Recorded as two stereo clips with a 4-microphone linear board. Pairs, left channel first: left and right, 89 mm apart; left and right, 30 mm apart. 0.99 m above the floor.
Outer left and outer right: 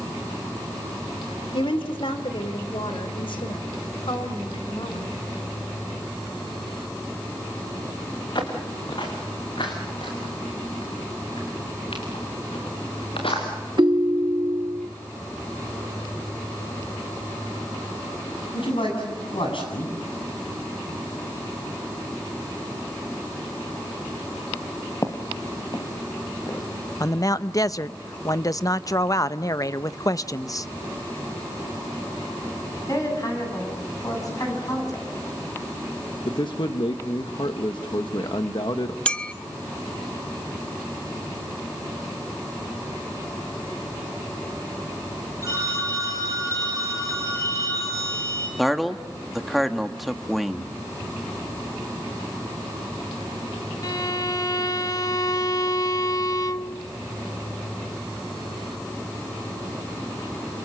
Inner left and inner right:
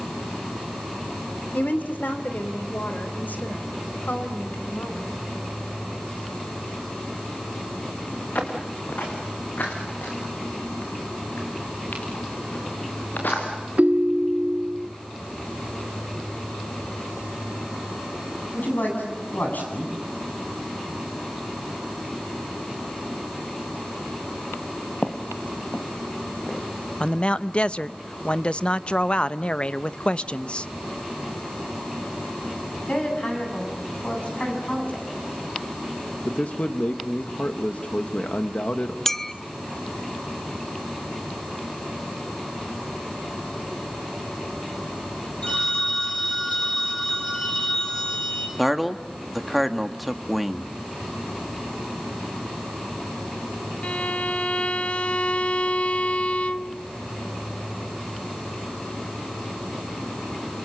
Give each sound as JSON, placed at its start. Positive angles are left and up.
{"t": 1.5, "sound": "a woman speaking", "side_deg": 70, "distance_m": 2.5}
{"t": 8.3, "sound": "footsteps", "side_deg": 60, "distance_m": 5.0}
{"t": 13.8, "sound": "a ringtone", "side_deg": -65, "distance_m": 0.9}
{"t": 18.5, "sound": "a man speaking", "side_deg": 70, "distance_m": 8.0}
{"t": 25.0, "sound": "footsteps", "side_deg": 40, "distance_m": 1.4}
{"t": 27.0, "sound": "a man speaking", "side_deg": 40, "distance_m": 0.6}
{"t": 32.9, "sound": "a woman speaking", "side_deg": 40, "distance_m": 8.5}
{"t": 36.2, "sound": "a man speaking", "side_deg": 60, "distance_m": 1.3}
{"t": 39.0, "sound": "a clink", "side_deg": 15, "distance_m": 0.6}
{"t": 45.4, "sound": "a phone ringing", "side_deg": 30, "distance_m": 6.5}
{"t": 48.6, "sound": "a man speaking", "side_deg": 0, "distance_m": 1.4}
{"t": 53.8, "sound": "a violin", "side_deg": 45, "distance_m": 0.6}